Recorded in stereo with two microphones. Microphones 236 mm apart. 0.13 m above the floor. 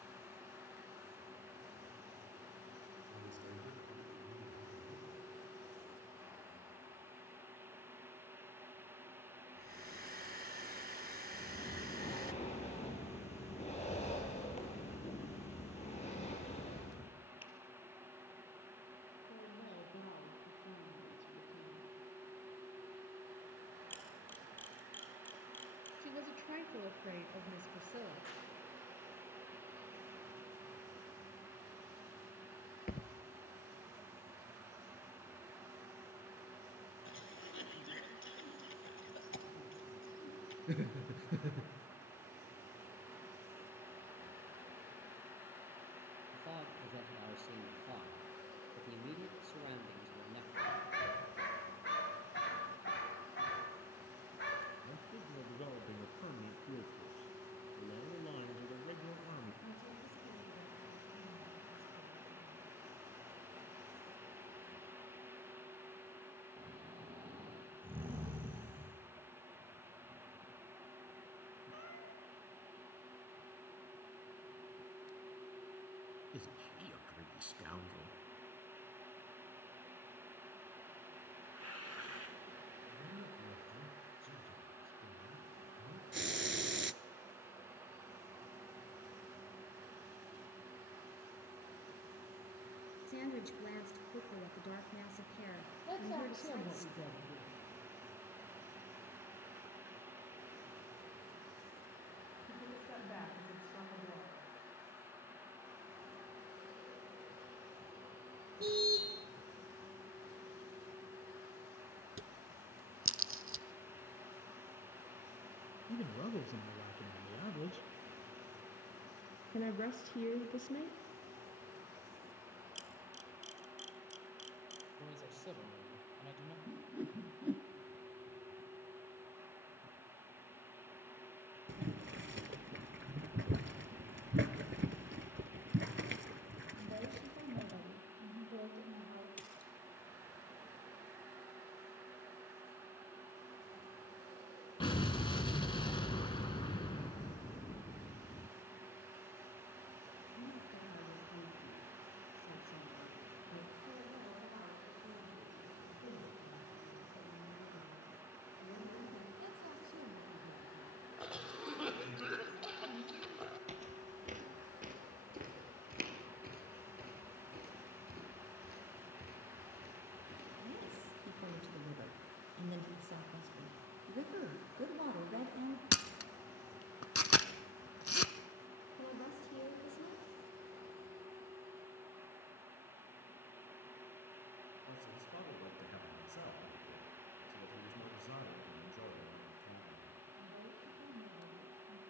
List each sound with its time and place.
3.0 s a man speaking: 50° right (ahead or behind), 6 m
9.6 s a hair dryer: 40° right (ahead or behind), 0.9 m
11.3 s breathing: 30° left (ahead or behind), 6 m
17.4 s a finger snap: 25° left (ahead or behind), 3.5 m
19.2 s a woman speaking: 50° left (ahead or behind), 5 m
23.9 s a camera shutter: 10° left (ahead or behind), 2.5 m
26.0 s a woman speaking: 35° right (ahead or behind), 2 m
28.2 s a clap: 55° right (ahead or behind), 9 m
32.9 s a thud: 40° left (ahead or behind), 1.1 m
37.0 s a cough: 60° left (ahead or behind), 2.5 m
40.7 s laughter: 50° right (ahead or behind), 1.9 m
46.3 s a man speaking: 25° right (ahead or behind), 2.5 m
50.5 s a dog barking: 50° left (ahead or behind), 8 m
54.8 s a man speaking: 30° left (ahead or behind), 1.9 m
59.6 s a woman speaking: 60° left (ahead or behind), 7 m
66.6 s snoring: 20° right (ahead or behind), 5 m
71.7 s a cat meowing: 70° left (ahead or behind), 4.5 m
76.3 s a man speaking: 5° right (ahead or behind), 1.6 m
81.5 s tearing paper: 85° right, 3 m
82.9 s a man speaking: 60° right (ahead or behind), 4 m
86.1 s a hiss: 55° right (ahead or behind), 0.6 m
93.1 s a woman speaking: 45° left (ahead or behind), 2.5 m
95.9 s a woman speaking: 20° left (ahead or behind), 4 m
102.5 s a woman speaking: 5° left (ahead or behind), 10 m
108.6 s a car horn: 40° right (ahead or behind), 2.5 m
112.2 s a crack: 65° right (ahead or behind), 0.8 m
115.9 s a man speaking: 30° left (ahead or behind), 1.5 m
119.5 s a woman speaking: 35° left (ahead or behind), 1.4 m
122.8 s a camera shutter: 30° right (ahead or behind), 1.1 m
125.0 s a man speaking: centre (ahead or behind), 3.5 m
126.7 s a whoosh: 5° right (ahead or behind), 0.8 m
131.7 s boiling: 55° right (ahead or behind), 1.5 m
136.8 s a woman speaking: 50° right (ahead or behind), 4.5 m
139.4 s a splash: 5° left (ahead or behind), 3.5 m
144.8 s an explosion: 20° left (ahead or behind), 1.4 m
150.4 s a woman speaking: 65° left (ahead or behind), 6 m
153.8 s a woman speaking: 30° right (ahead or behind), 8 m
155.8 s a woman speaking: 70° left (ahead or behind), 9 m
159.4 s a woman speaking: 70° right (ahead or behind), 3.5 m
161.2 s a cough: 5° right (ahead or behind), 4 m
163.7 s footsteps: 30° right (ahead or behind), 2.0 m; by 171.6 s 45° right (ahead or behind), 6.5 m
170.6 s a woman speaking: 50° right (ahead or behind), 4.5 m
175.9 s a camera shutter: 80° left, 1.0 m
179.0 s a woman speaking: 70° left (ahead or behind), 4.5 m
184.9 s a man speaking: 75° left (ahead or behind), 6 m
190.4 s a woman speaking: 70° right (ahead or behind), 4 m